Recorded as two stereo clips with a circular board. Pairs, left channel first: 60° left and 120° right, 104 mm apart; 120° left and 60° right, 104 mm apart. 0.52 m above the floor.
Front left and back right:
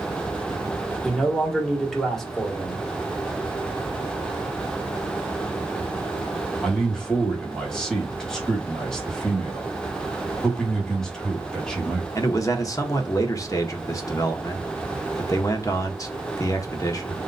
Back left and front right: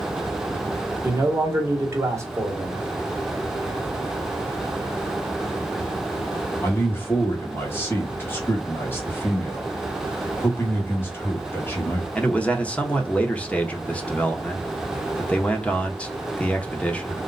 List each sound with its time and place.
1.0 s a man speaking: 25° right, 1.2 m
6.6 s a man speaking: 135° left, 1.1 m
12.2 s a man speaking: 55° left, 0.7 m